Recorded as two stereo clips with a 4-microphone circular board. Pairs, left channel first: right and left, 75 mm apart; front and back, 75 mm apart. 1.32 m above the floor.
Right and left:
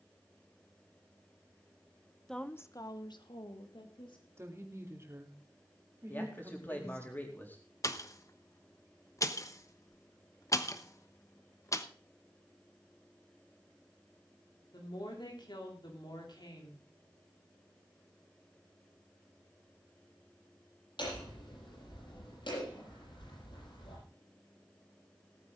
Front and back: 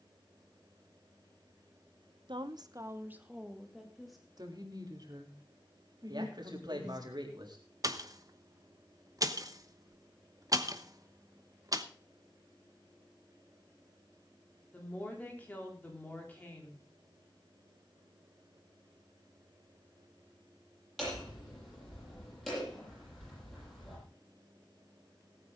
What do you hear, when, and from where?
2.3 s a woman speaking: 175° right, 1.0 m; by 4.2 s 90° right, 3 m
4.4 s a woman speaking: 145° left, 3 m
6.1 s a man speaking: 155° right, 3.5 m
7.8 s a pop: 135° right, 1.1 m
14.7 s a woman speaking: 70° right, 3.5 m
21.0 s hammering: 85° right, 9.5 m